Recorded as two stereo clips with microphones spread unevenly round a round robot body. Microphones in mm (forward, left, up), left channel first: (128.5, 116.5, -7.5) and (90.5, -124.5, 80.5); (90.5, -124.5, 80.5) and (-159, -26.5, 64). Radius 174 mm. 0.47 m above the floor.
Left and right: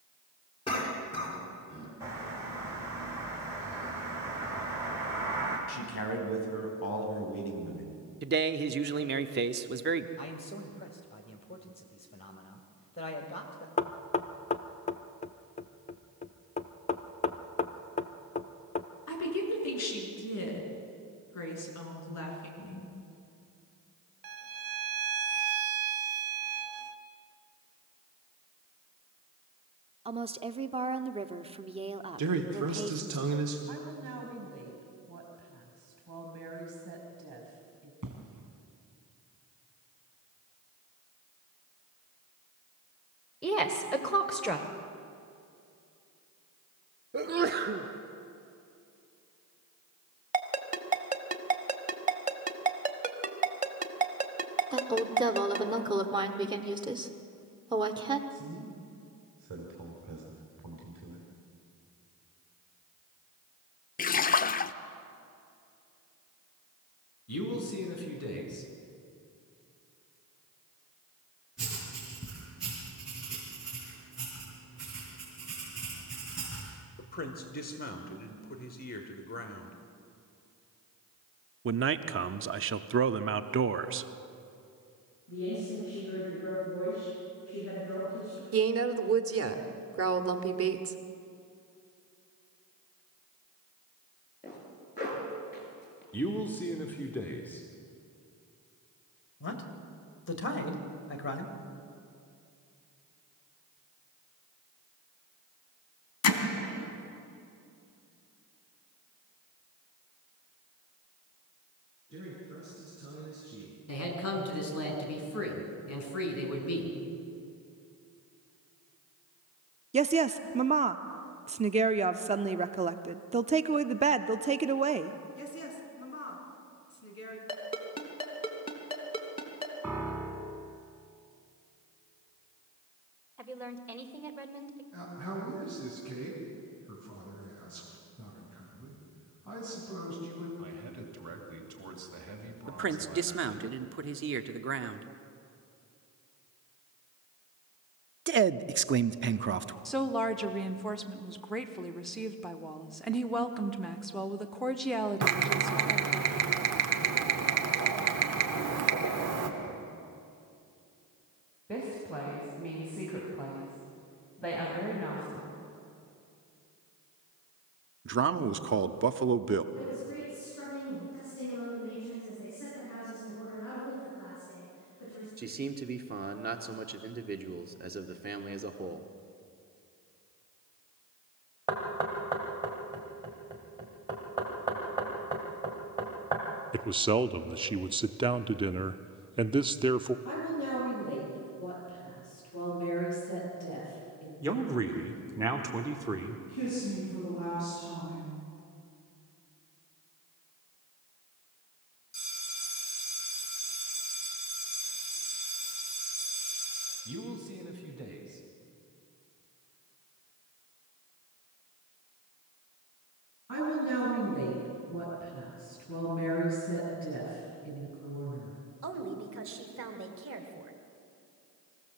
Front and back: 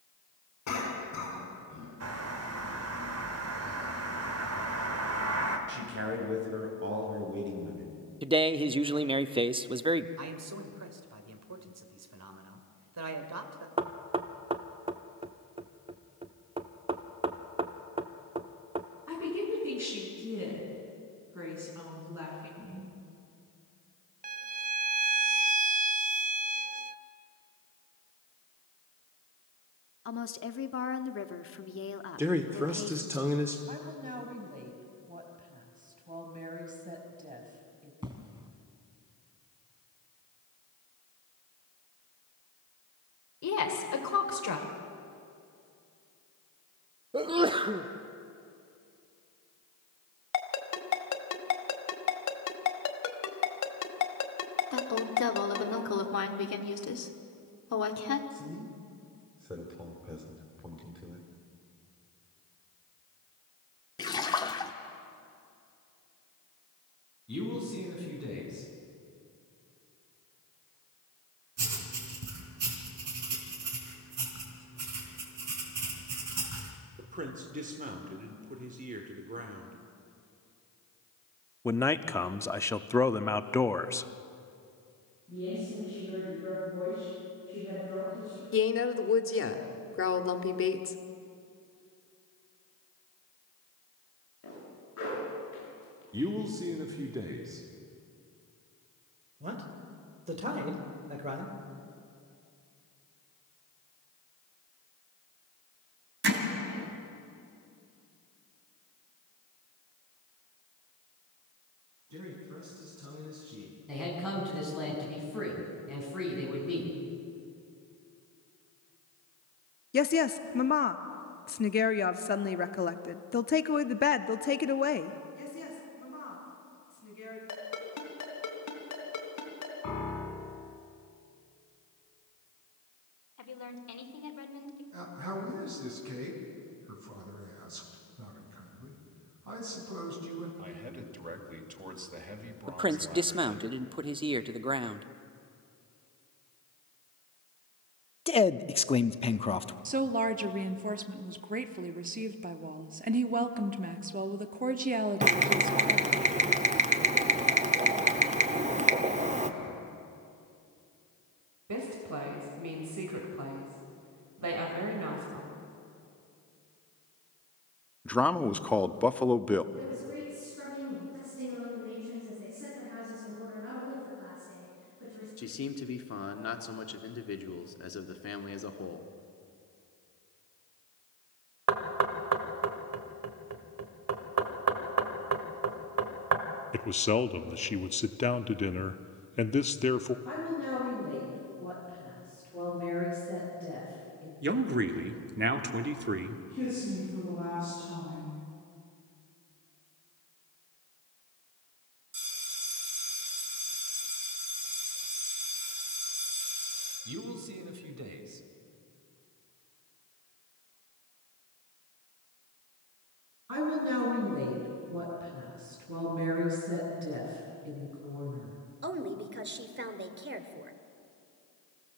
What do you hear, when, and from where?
0.7 s a cough: 15° left, 6.5 m
2.0 s a bird: 170° left, 2.5 m
5.7 s a man speaking: 105° left, 3.5 m
8.2 s a man speaking: 150° right, 0.7 m
10.2 s a man speaking: 140° left, 1.9 m
13.8 s knocking: 100° left, 0.6 m
19.1 s a woman speaking: 75° left, 5 m
24.2 s a violin: 135° right, 0.7 m
30.1 s a woman speaking: 15° right, 1.0 m
32.2 s a man speaking: 125° right, 1.5 m
33.7 s a woman speaking: 140° right, 4 m
38.0 s an explosion: 130° right, 3 m
43.4 s a woman speaking: 5° left, 1.8 m
47.1 s a sneeze: 155° right, 0.7 m
50.3 s a ringtone: 35° right, 1.8 m
54.7 s a woman speaking: 15° right, 1.4 m
58.3 s a man speaking: 130° right, 2.5 m
64.0 s a splash: 55° left, 0.6 m
67.3 s a man speaking: 70° left, 5 m
71.6 s writing: 170° left, 4 m
77.0 s a man speaking: 105° left, 1.4 m
81.7 s a man speaking: 100° right, 0.8 m
85.3 s a woman speaking: 55° left, 9 m
88.5 s a woman speaking: 60° right, 1.7 m
94.4 s a zipper: 20° left, 7.5 m
96.1 s a man speaking: 100° left, 1.5 m
99.4 s a man speaking: 95° left, 2.5 m
106.2 s hammering: 100° left, 2.5 m
112.1 s a man speaking: 150° left, 6 m
113.9 s a man speaking: 70° left, 5.5 m
119.9 s a woman speaking: 20° right, 0.7 m
125.4 s a woman speaking: 40° left, 5 m
127.5 s a ringtone: 10° left, 3 m
129.8 s a piano: 10° right, 3.5 m
133.4 s a woman speaking: 10° right, 2 m
134.9 s a man speaking: 160° left, 4.5 m
140.6 s a man speaking: 140° right, 2.5 m
142.7 s a man speaking: 145° right, 0.9 m
148.3 s a man speaking: 70° right, 0.7 m
149.8 s a woman speaking: 135° left, 1.0 m
155.2 s typing on a keyboard: 140° right, 1.2 m
161.7 s a woman speaking: 160° left, 2.5 m
168.1 s a man speaking: 110° right, 0.7 m
169.7 s a woman speaking: 100° left, 7 m
175.4 s a man speaking: 35° right, 1.3 m
181.7 s knocking: straight behind, 1.5 m
186.7 s a man speaking: 5° right, 0.7 m
190.2 s a woman speaking: 65° left, 10 m
194.4 s a man speaking: 165° left, 1.4 m
196.5 s a woman speaking: 60° left, 8.5 m
202.1 s a bell: 140° left, 5.5 m
207.1 s a man speaking: 165° left, 2.5 m
213.5 s a woman speaking: 140° left, 9.5 m
218.8 s a woman speaking: 155° right, 1.9 m